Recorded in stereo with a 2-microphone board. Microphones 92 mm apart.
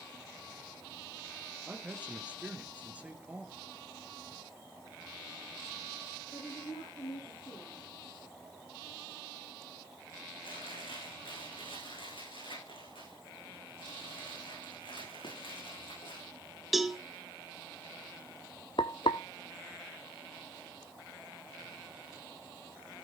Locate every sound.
1.7 s a man speaking: 15° right (ahead or behind), 2 m
6.3 s a woman speaking: 75° left (ahead or behind), 6.5 m
10.4 s chewing: 80° left, 9.5 m
15.2 s chopping: 75° left (ahead or behind), 7 m
16.7 s a cowbell: centre (ahead or behind), 1.1 m
18.8 s frying: 70° left (ahead or behind), 0.8 m